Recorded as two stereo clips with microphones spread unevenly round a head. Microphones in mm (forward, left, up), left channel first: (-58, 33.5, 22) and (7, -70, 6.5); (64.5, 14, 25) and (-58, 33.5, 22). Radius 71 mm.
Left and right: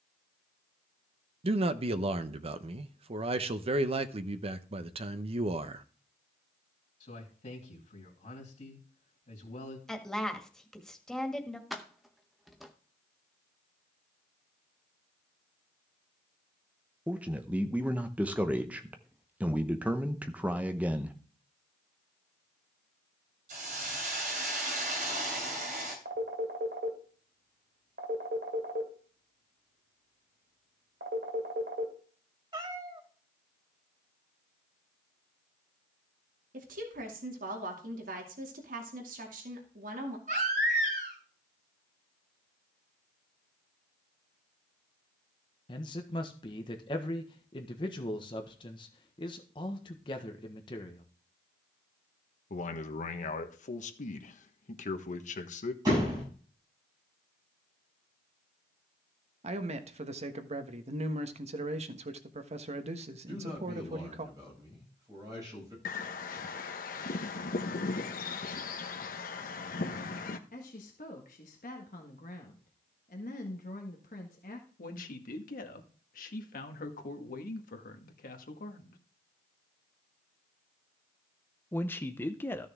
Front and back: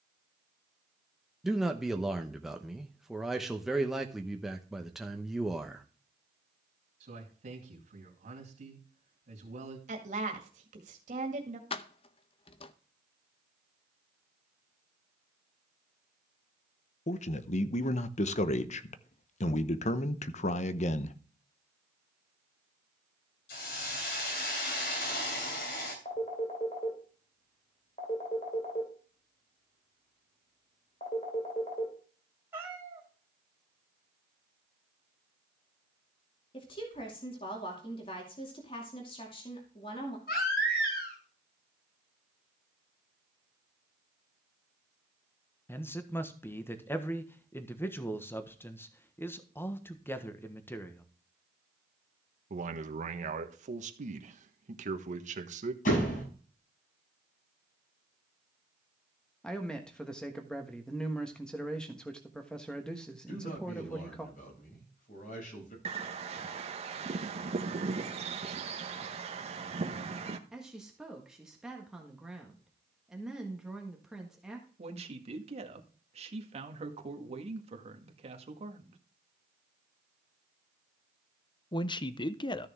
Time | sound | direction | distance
1.4 | a man speaking | 100° right | 0.7 m
7.0 | a man speaking | 155° left | 3 m
9.9 | a woman speaking | 150° right | 2 m
11.7 | keys jangling | 35° left | 0.7 m
17.1 | a man speaking | 25° left | 0.8 m
23.5 | a hiss | 15° right | 3 m
26.1 | a phone ringing | 60° right | 2.5 m
32.5 | a cat meowing | 115° right | 2.5 m
36.5 | a woman speaking | 65° right | 2.5 m
40.3 | a baby crying | 15° right | 5.5 m
45.7 | a man speaking | 65° left | 1.3 m
52.5 | a man speaking | 145° left | 1.4 m
55.9 | a door slam | 10° left | 7 m
59.4 | a man speaking | 95° right | 1.2 m
63.3 | a man speaking | 10° left | 7 m
65.8 | a bird | 130° left | 1.2 m
70.5 | a woman speaking | 85° left | 1.6 m
74.8 | a man speaking | 130° left | 1.7 m
81.7 | a man speaking | 45° left | 0.7 m